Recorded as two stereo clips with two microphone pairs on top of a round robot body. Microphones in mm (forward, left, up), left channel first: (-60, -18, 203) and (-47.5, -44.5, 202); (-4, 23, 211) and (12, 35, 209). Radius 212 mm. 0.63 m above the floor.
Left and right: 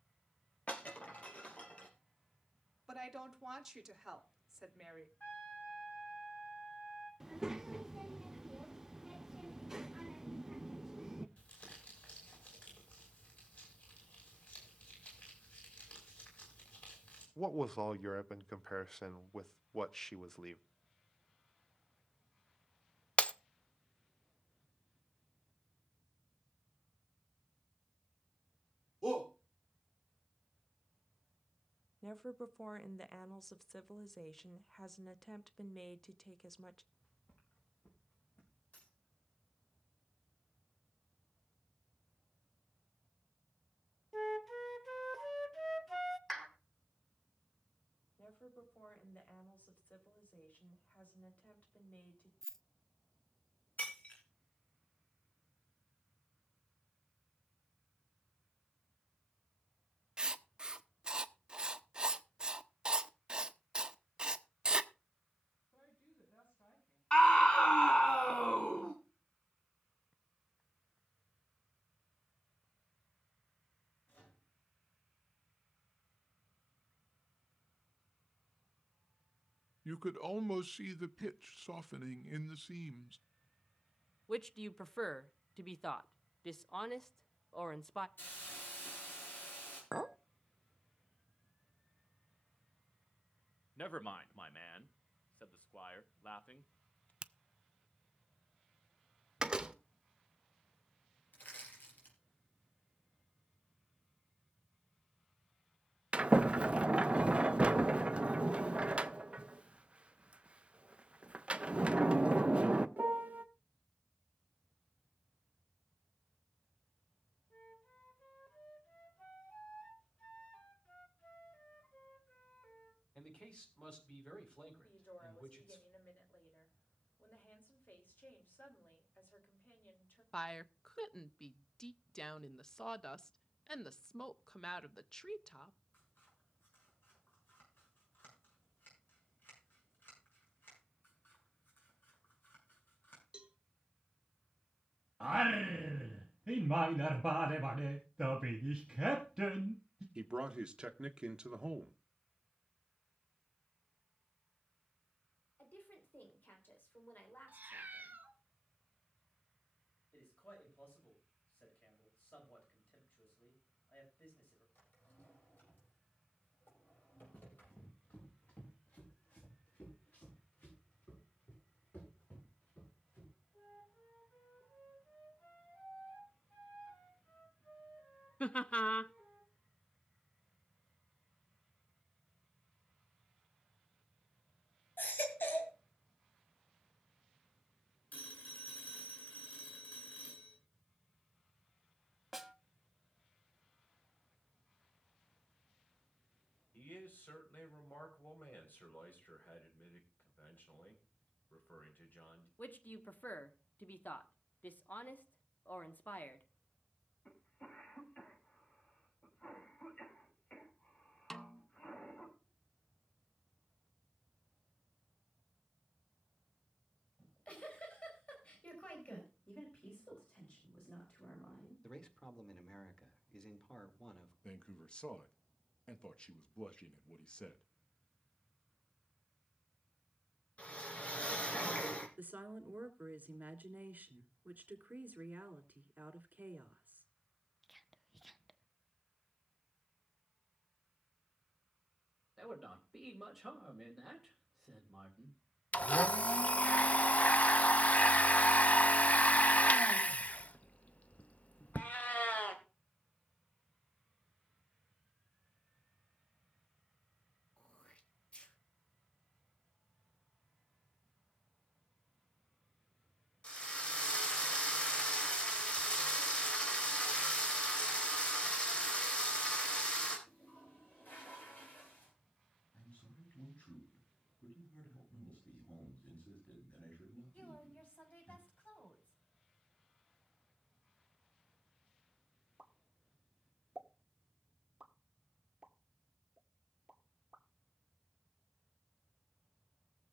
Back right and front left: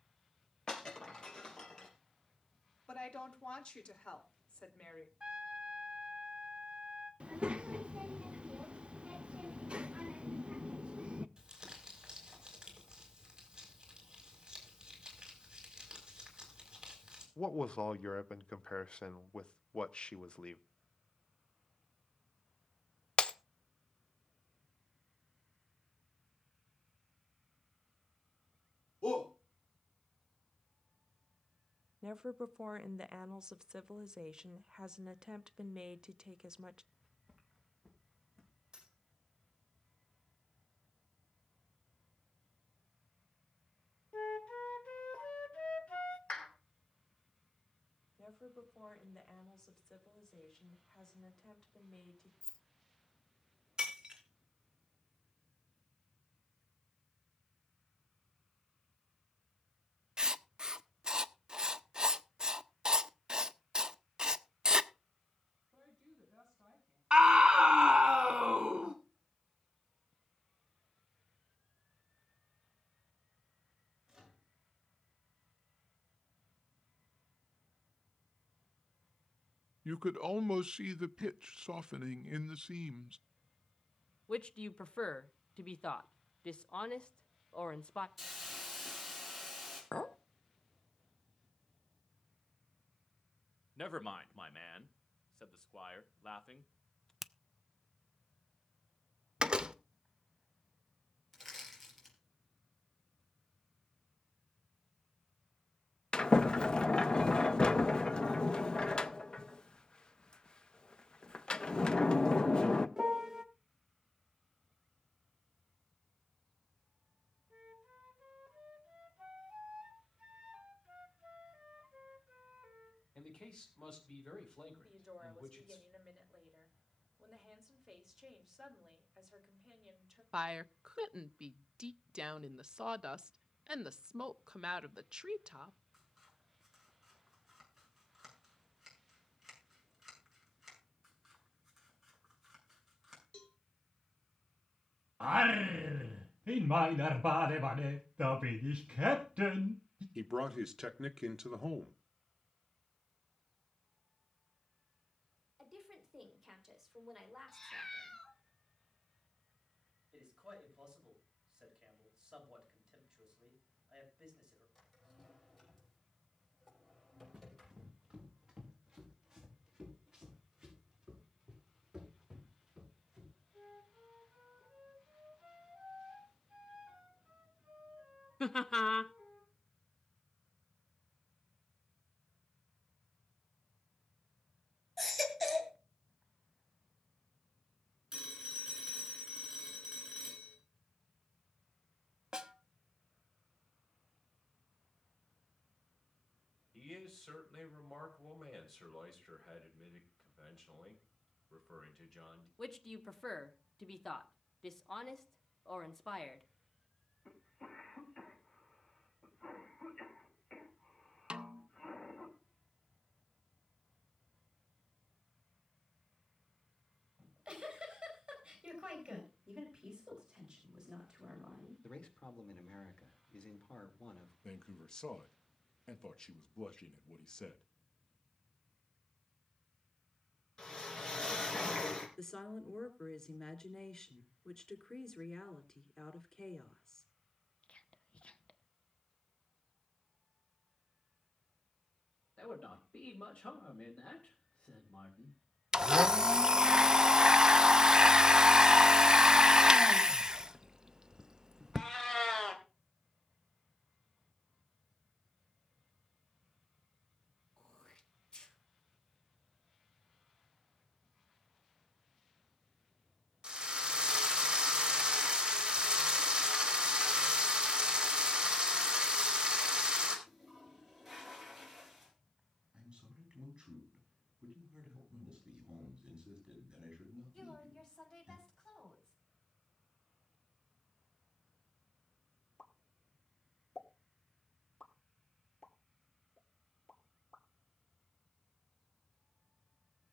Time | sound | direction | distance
0.7 | breaking glass | 165° left | 3 m
2.9 | a woman speaking | 140° right | 2.5 m
5.2 | a trumpet | 85° left | 4.5 m
7.2 | a child speaking | 15° left | 0.8 m
11.4 | crumpling | 90° left | 5.5 m
17.4 | a man speaking | 165° right | 0.9 m
23.2 | breaking glass | 175° left | 0.7 m
29.0 | a shout | 150° right | 3 m
32.0 | a woman speaking | 40° left | 0.8 m
36.9 | footsteps | 115° left | 4.5 m
38.7 | a dropped coin | 80° left | 4.5 m
44.1 | a flute | 155° right | 0.8 m
46.3 | a clap | 160° right | 5 m
48.2 | a woman speaking | 155° left | 3.5 m
52.4 | keys jangling | 165° right | 0.7 m
53.8 | breaking glass | 90° left | 3 m
60.2 | writing | 5° right | 0.7 m
65.7 | a woman speaking | 135° left | 6.5 m
67.1 | a scream | 65° left | 3.5 m
74.1 | a microwave | 100° left | 8 m
79.8 | a man speaking | 25° left | 0.6 m
84.3 | a man speaking | 165° right | 0.9 m
88.2 | a hiss | 125° left | 5.5 m
89.9 | a clink | 135° right | 0.8 m
93.8 | a man speaking | 155° left | 1.1 m
97.2 | a finger snap | 30° right | 0.6 m
99.4 | a door slam | 5° left | 0.9 m
101.3 | crushing | 140° left | 4 m
106.1 | a sliding door | 110° right | 0.9 m
113.0 | a piano | 30° right | 0.6 m
117.5 | a flute | 75° left | 2 m
123.2 | a man speaking | 175° left | 4.5 m
124.8 | a woman speaking | 110° left | 3 m
130.3 | a woman speaking | 55° left | 0.7 m
135.9 | scissors | 120° left | 7 m
141.0 | scissors | 120° left | 6.5 m
143.3 | a cowbell | 120° right | 1.1 m
145.2 | singing | 25° left | 0.6 m
150.2 | a man speaking | 10° right | 1.0 m
155.6 | a woman speaking | 115° left | 3.5 m
157.5 | a cat meowing | 75° right | 2.0 m
160.1 | a man speaking | 95° left | 6 m
164.8 | a drawer | 140° left | 6.5 m
167.3 | running footsteps | 105° left | 3.5 m
173.5 | a flute | 80° left | 9.5 m
178.4 | laughter | 155° left | 0.6 m
185.0 | a baby crying | 130° left | 1.9 m
188.1 | a phone ringing | 90° left | 8 m
192.3 | a snare drum | 25° left | 1.6 m
196.7 | a man speaking | 140° left | 4.5 m
202.6 | a man speaking | 140° left | 1.4 m
207.2 | a cough | 165° left | 6 m
211.3 | a snare drum | 45° left | 0.7 m
217.2 | a giggle | 80° left | 5 m
219.5 | a woman speaking | 95° left | 4.5 m
221.8 | a man speaking | 175° right | 2.5 m
224.4 | a man speaking | 170° left | 1.3 m
230.6 | a whoosh | 160° left | 3 m
232.2 | a woman speaking | 85° right | 3 m
237.6 | whispering | 150° right | 1.1 m
242.4 | a man speaking | 145° right | 3.5 m
245.7 | a blender | 85° left | 0.6 m
251.7 | a cat meowing | 150° left | 1.8 m
257.6 | throat clearing | 170° left | 2.0 m
263.4 | a drill | 75° left | 4 m
270.3 | a toilet flushing | 120° left | 6.5 m
272.7 | a man speaking | 80° left | 10 m
277.3 | a woman speaking | 155° left | 6 m
282.6 | a pop | 120° right | 2.5 m